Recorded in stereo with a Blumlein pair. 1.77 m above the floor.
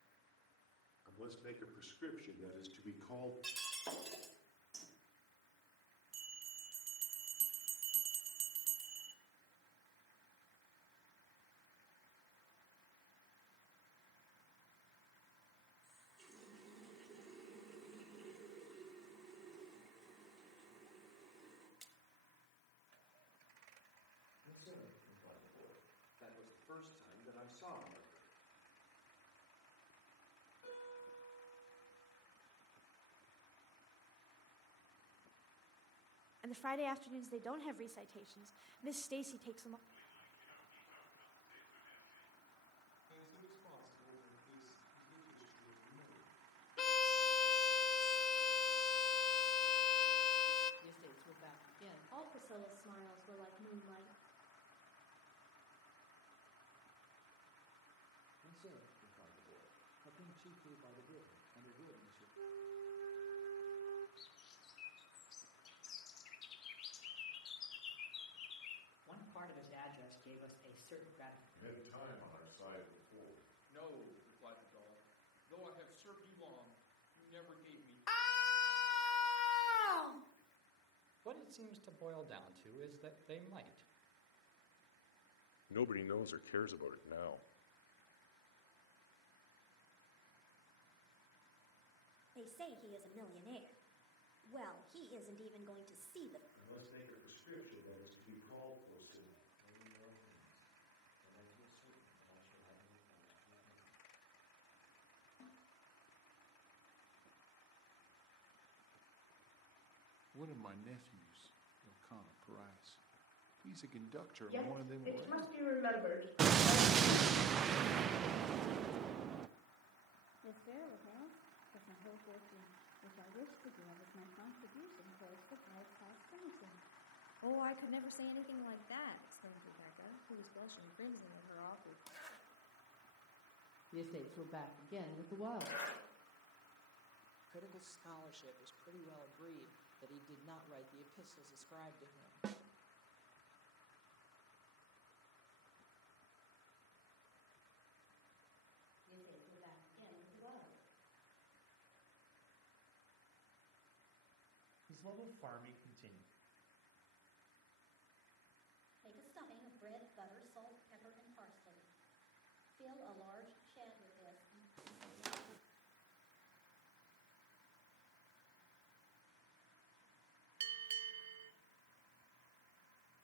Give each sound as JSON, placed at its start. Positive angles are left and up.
{"t": 1.1, "sound": "a man speaking", "azimuth_deg": 20, "distance_m": 5.0}
{"t": 3.4, "sound": "breaking glass", "azimuth_deg": 5, "distance_m": 4.5}
{"t": 4.7, "sound": "a bird", "azimuth_deg": 0, "distance_m": 3.5}
{"t": 6.1, "sound": "a bell", "azimuth_deg": -25, "distance_m": 1.2}
{"t": 15.8, "sound": "a running tap", "azimuth_deg": 0, "distance_m": 3.0}
{"t": 21.8, "sound": "a splash", "azimuth_deg": 5, "distance_m": 1.7}
{"t": 24.4, "sound": "a man speaking", "azimuth_deg": 55, "distance_m": 8.0}
{"t": 26.2, "sound": "a man speaking", "azimuth_deg": 35, "distance_m": 5.5}
{"t": 30.6, "sound": "a guitar", "azimuth_deg": 50, "distance_m": 8.5}
{"t": 36.4, "sound": "a woman speaking", "azimuth_deg": 0, "distance_m": 0.9}
{"t": 39.9, "sound": "whispering", "azimuth_deg": 50, "distance_m": 7.0}
{"t": 43.1, "sound": "a man speaking", "azimuth_deg": 25, "distance_m": 7.5}
{"t": 46.8, "sound": "a violin", "azimuth_deg": 30, "distance_m": 1.2}
{"t": 50.8, "sound": "a woman speaking", "azimuth_deg": 30, "distance_m": 2.5}
{"t": 52.1, "sound": "a woman speaking", "azimuth_deg": -15, "distance_m": 2.0}
{"t": 58.4, "sound": "a man speaking", "azimuth_deg": -5, "distance_m": 2.5}
{"t": 62.4, "sound": "a flute", "azimuth_deg": -60, "distance_m": 0.7}
{"t": 64.2, "sound": "a bird", "azimuth_deg": 35, "distance_m": 1.2}
{"t": 69.1, "sound": "a man speaking", "azimuth_deg": 35, "distance_m": 4.5}
{"t": 71.5, "sound": "a man speaking", "azimuth_deg": 50, "distance_m": 8.0}
{"t": 73.7, "sound": "a man speaking", "azimuth_deg": 35, "distance_m": 3.5}
{"t": 78.1, "sound": "a scream", "azimuth_deg": 30, "distance_m": 2.5}
{"t": 81.2, "sound": "a man speaking", "azimuth_deg": -25, "distance_m": 1.8}
{"t": 85.7, "sound": "a man speaking", "azimuth_deg": 65, "distance_m": 0.5}
{"t": 92.3, "sound": "a woman speaking", "azimuth_deg": -5, "distance_m": 2.5}
{"t": 96.5, "sound": "a man speaking", "azimuth_deg": 60, "distance_m": 7.5}
{"t": 99.6, "sound": "a man speaking", "azimuth_deg": 40, "distance_m": 6.5}
{"t": 105.4, "sound": "a snare drum", "azimuth_deg": 35, "distance_m": 3.0}
{"t": 110.3, "sound": "a man speaking", "azimuth_deg": -10, "distance_m": 1.1}
{"t": 114.5, "sound": "a woman speaking", "azimuth_deg": 50, "distance_m": 9.0}
{"t": 116.4, "sound": "an explosion", "azimuth_deg": -25, "distance_m": 0.6}
{"t": 120.4, "sound": "a woman speaking", "azimuth_deg": 45, "distance_m": 1.2}
{"t": 127.4, "sound": "a woman speaking", "azimuth_deg": 70, "distance_m": 0.6}
{"t": 132.1, "sound": "a zipper", "azimuth_deg": 15, "distance_m": 3.0}
{"t": 133.9, "sound": "a woman speaking", "azimuth_deg": 10, "distance_m": 1.7}
{"t": 135.6, "sound": "a zipper", "azimuth_deg": 45, "distance_m": 7.5}
{"t": 137.5, "sound": "a woman speaking", "azimuth_deg": 0, "distance_m": 1.8}
{"t": 142.4, "sound": "a snare drum", "azimuth_deg": -20, "distance_m": 0.7}
{"t": 149.1, "sound": "a woman speaking", "azimuth_deg": 50, "distance_m": 8.0}
{"t": 154.9, "sound": "a man speaking", "azimuth_deg": -35, "distance_m": 1.6}
{"t": 159.0, "sound": "a woman speaking", "azimuth_deg": -10, "distance_m": 4.0}
{"t": 164.8, "sound": "a crack", "azimuth_deg": -20, "distance_m": 0.6}
{"t": 170.6, "sound": "a bell", "azimuth_deg": -60, "distance_m": 0.8}